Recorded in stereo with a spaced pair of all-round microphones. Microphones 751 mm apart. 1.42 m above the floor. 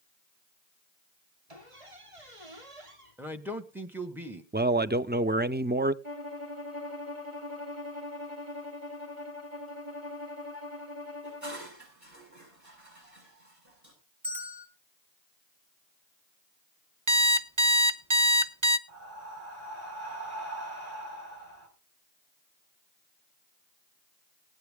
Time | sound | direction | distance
1.5 | a squeak | 55° right (ahead or behind) | 2.5 m
3.2 | a man speaking | 5° right (ahead or behind) | 1.5 m
4.5 | a man speaking | 15° right (ahead or behind) | 0.5 m
6.0 | a violin | 40° right (ahead or behind) | 3 m
11.2 | dishes clattering | 20° right (ahead or behind) | 8.5 m
14.2 | a bell | 25° right (ahead or behind) | 5 m
17.1 | an alarm clock | 25° right (ahead or behind) | 0.7 m
18.9 | breathing | 20° right (ahead or behind) | 5.5 m